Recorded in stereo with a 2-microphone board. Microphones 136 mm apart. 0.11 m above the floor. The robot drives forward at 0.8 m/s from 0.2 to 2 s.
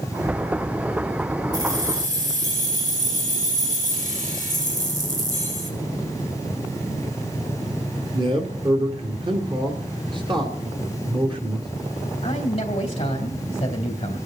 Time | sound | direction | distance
1.5 | keys jangling | 75° right (ahead or behind) | 4 m
8.1 | a man speaking | 35° right (ahead or behind) | 2 m
12.2 | a man speaking | 45° left (ahead or behind) | 3 m